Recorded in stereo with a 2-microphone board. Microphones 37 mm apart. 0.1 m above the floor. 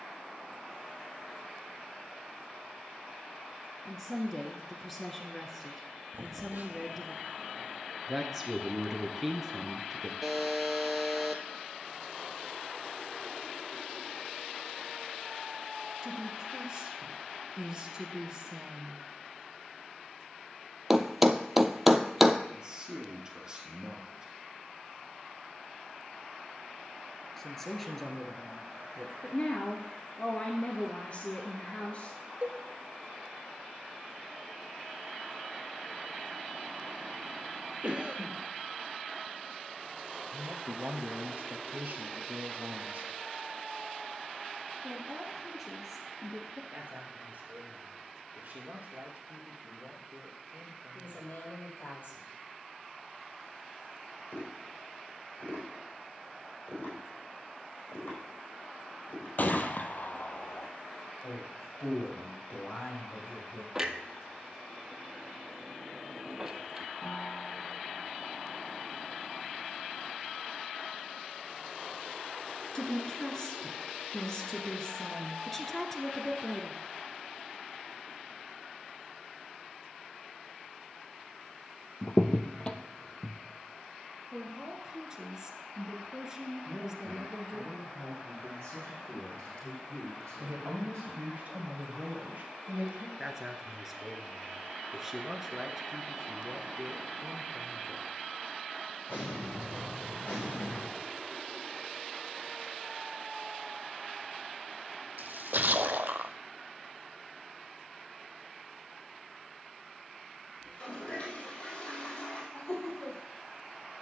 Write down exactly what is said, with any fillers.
On Sunday, the procession rested, and someone read divine. That's where the notable came from to get. To be trusted is to be sad. Sincerely trust not. Sensations, on the other hand, if... But now, oh, I never want to see it in the house. You have the wonder and expectation of the girl's eyes. In all countries, the pick... That's after hysteria. If she wants latchkey, we won't do anything. He's a man in a thousand. Oh, fool, blind that you have been. To be trusted is to be sang. But she tried to look a bit brighter. For in all countries, the portion no is the love of war. It had been set afloat to take root. It had almost reached another village when they came. That's after hysteria. If she wants latchkey, she won't hear anything again.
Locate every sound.
3.9 s a woman speaking: 5° left (ahead or behind), 1.2 m
6.1 s a phone buzzing: 60° right (ahead or behind), 1.1 m
8.1 s a woman speaking: 5° right (ahead or behind), 1.3 m
10.2 s a buzzer: centre (ahead or behind), 1.1 m
16.0 s a woman speaking: 20° right (ahead or behind), 1.9 m
20.9 s a thud: 5° right (ahead or behind), 0.7 m
22.5 s a man speaking: 20° right (ahead or behind), 1.8 m
27.4 s a man speaking: 10° left (ahead or behind), 1.7 m
29.2 s a woman speaking: 35° left (ahead or behind), 1.4 m
32.4 s a cowbell: 40° right (ahead or behind), 1.0 m
37.8 s a cough: 35° right (ahead or behind), 3 m
40.3 s a man speaking: 50° right (ahead or behind), 1.8 m
44.8 s a woman speaking: 5° left (ahead or behind), 1.3 m
46.7 s a man speaking: 45° right (ahead or behind), 2.5 m
51.0 s a woman speaking: 65° left (ahead or behind), 3 m
54.3 s tapping: 70° left (ahead or behind), 4 m
59.4 s a gunshot: 55° left (ahead or behind), 0.6 m
61.2 s a man speaking: 70° left (ahead or behind), 4.5 m
63.8 s a clunk: 15° right (ahead or behind), 0.8 m
67.0 s a piano: 30° left (ahead or behind), 4 m
72.7 s a woman speaking: 20° left (ahead or behind), 1.7 m
75.5 s a woman speaking: 10° left (ahead or behind), 1.1 m
82.0 s a crack: 30° left (ahead or behind), 1.0 m
84.3 s a woman speaking: 20° right (ahead or behind), 1.5 m
86.7 s a man speaking: 55° left (ahead or behind), 4 m
90.4 s a woman speaking: 50° right (ahead or behind), 2.5 m
93.2 s a man speaking: 10° right (ahead or behind), 1.3 m
99.1 s an explosion: 75° left (ahead or behind), 6 m
105.2 s a splash: 60° right (ahead or behind), 0.5 m
110.6 s a toilet flushing: 40° left (ahead or behind), 4 m
112.5 s laughter: 45° left (ahead or behind), 3.5 m